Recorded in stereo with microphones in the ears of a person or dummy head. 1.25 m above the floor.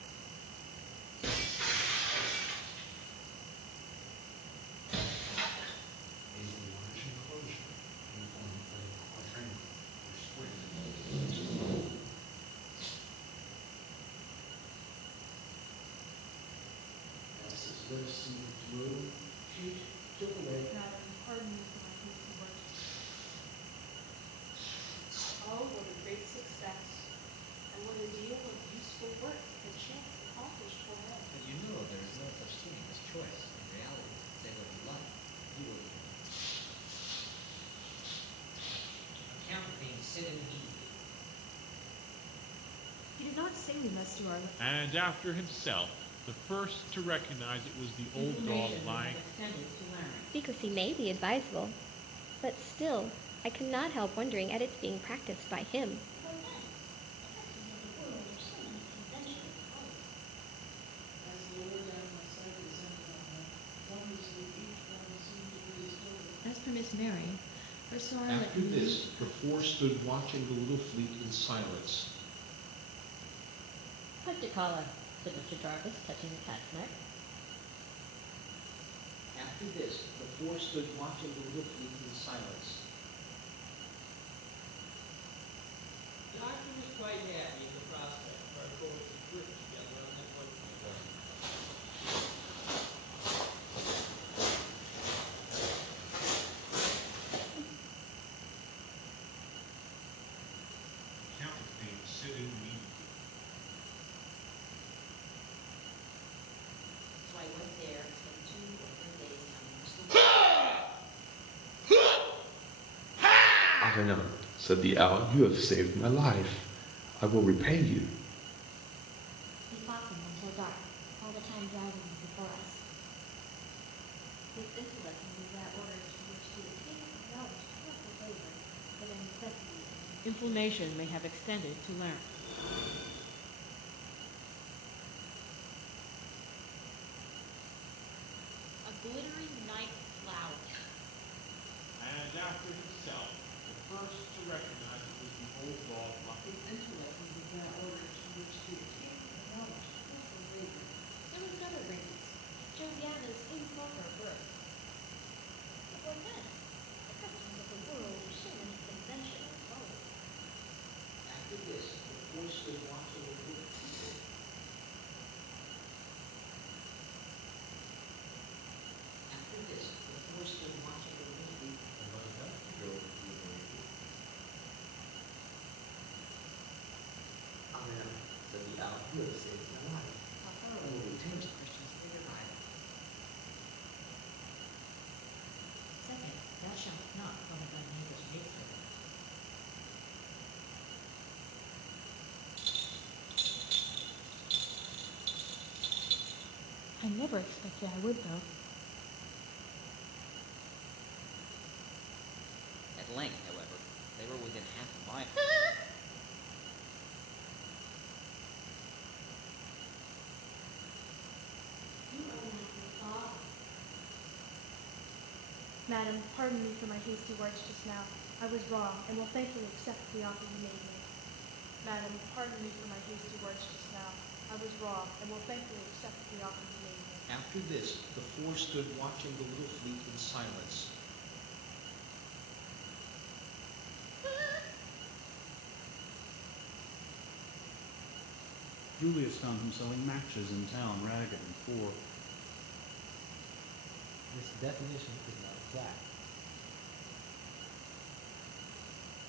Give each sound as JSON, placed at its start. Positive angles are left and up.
{"t": 1.2, "sound": "breaking glass", "side_deg": -5, "distance_m": 6.0}
{"t": 6.3, "sound": "a man speaking", "side_deg": -15, "distance_m": 7.0}
{"t": 10.4, "sound": "tape being pulled", "side_deg": -5, "distance_m": 4.0}
{"t": 17.3, "sound": "a man speaking", "side_deg": -20, "distance_m": 6.0}
{"t": 20.7, "sound": "a woman speaking", "side_deg": -75, "distance_m": 1.4}
{"t": 22.7, "sound": "tape being pulled", "side_deg": -55, "distance_m": 5.5}
{"t": 25.4, "sound": "a woman speaking", "side_deg": -50, "distance_m": 2.0}
{"t": 31.3, "sound": "a man speaking", "side_deg": 40, "distance_m": 2.0}
{"t": 36.2, "sound": "footsteps", "side_deg": 50, "distance_m": 2.5}
{"t": 39.3, "sound": "a man speaking", "side_deg": -50, "distance_m": 6.0}
{"t": 43.2, "sound": "a woman speaking", "side_deg": 60, "distance_m": 0.9}
{"t": 44.6, "sound": "a man speaking", "side_deg": 5, "distance_m": 0.6}
{"t": 48.2, "sound": "a woman speaking", "side_deg": 15, "distance_m": 1.8}
{"t": 50.3, "sound": "a woman speaking", "side_deg": 5, "distance_m": 0.5}
{"t": 56.1, "sound": "a woman speaking", "side_deg": -30, "distance_m": 5.5}
{"t": 61.2, "sound": "a woman speaking", "side_deg": -20, "distance_m": 6.0}
{"t": 66.4, "sound": "a woman speaking", "side_deg": 55, "distance_m": 0.7}
{"t": 68.3, "sound": "a man speaking", "side_deg": -70, "distance_m": 1.5}
{"t": 74.2, "sound": "a woman speaking", "side_deg": -30, "distance_m": 0.8}
{"t": 79.3, "sound": "a man speaking", "side_deg": -10, "distance_m": 2.5}
{"t": 86.3, "sound": "a woman speaking", "side_deg": 65, "distance_m": 3.5}
{"t": 90.6, "sound": "footsteps", "side_deg": -25, "distance_m": 1.9}
{"t": 97.5, "sound": "a whoosh", "side_deg": -5, "distance_m": 1.1}
{"t": 101.2, "sound": "a man speaking", "side_deg": -5, "distance_m": 7.0}
{"t": 107.2, "sound": "a woman speaking", "side_deg": 5, "distance_m": 5.0}
{"t": 110.1, "sound": "a scream", "side_deg": -50, "distance_m": 1.0}
{"t": 113.8, "sound": "a man speaking", "side_deg": 0, "distance_m": 1.4}
{"t": 119.7, "sound": "a woman speaking", "side_deg": -35, "distance_m": 1.4}
{"t": 124.5, "sound": "a woman speaking", "side_deg": 5, "distance_m": 1.9}
{"t": 130.2, "sound": "a woman speaking", "side_deg": 35, "distance_m": 0.7}
{"t": 132.3, "sound": "a whoosh", "side_deg": 65, "distance_m": 1.0}
{"t": 138.8, "sound": "a woman speaking", "side_deg": -25, "distance_m": 1.5}
{"t": 140.7, "sound": "dripping", "side_deg": -15, "distance_m": 2.5}
{"t": 142.0, "sound": "a man speaking", "side_deg": 25, "distance_m": 2.5}
{"t": 146.4, "sound": "a woman speaking", "side_deg": 50, "distance_m": 2.5}
{"t": 151.3, "sound": "a woman speaking", "side_deg": 30, "distance_m": 1.6}
{"t": 155.9, "sound": "a woman speaking", "side_deg": 5, "distance_m": 3.5}
{"t": 161.2, "sound": "a man speaking", "side_deg": 20, "distance_m": 4.5}
{"t": 163.6, "sound": "a zipper", "side_deg": 70, "distance_m": 1.7}
{"t": 169.3, "sound": "a man speaking", "side_deg": -70, "distance_m": 4.5}
{"t": 172.0, "sound": "a man speaking", "side_deg": -15, "distance_m": 5.0}
{"t": 177.7, "sound": "a man speaking", "side_deg": -60, "distance_m": 3.0}
{"t": 180.4, "sound": "a man speaking", "side_deg": 75, "distance_m": 1.8}
{"t": 186.0, "sound": "a woman speaking", "side_deg": 55, "distance_m": 1.2}
{"t": 192.6, "sound": "a clink", "side_deg": -35, "distance_m": 1.1}
{"t": 197.0, "sound": "a woman speaking", "side_deg": 20, "distance_m": 0.6}
{"t": 203.0, "sound": "a man speaking", "side_deg": 5, "distance_m": 0.9}
{"t": 205.4, "sound": "singing", "side_deg": -5, "distance_m": 0.7}
{"t": 212.1, "sound": "a woman speaking", "side_deg": -25, "distance_m": 4.0}
{"t": 215.9, "sound": "a woman speaking", "side_deg": -65, "distance_m": 0.8}
{"t": 221.8, "sound": "a woman speaking", "side_deg": -20, "distance_m": 1.4}
{"t": 227.3, "sound": "a man speaking", "side_deg": -60, "distance_m": 1.4}
{"t": 234.2, "sound": "singing", "side_deg": -15, "distance_m": 0.8}
{"t": 239.0, "sound": "a man speaking", "side_deg": 55, "distance_m": 0.6}
{"t": 244.3, "sound": "a man speaking", "side_deg": -50, "distance_m": 1.0}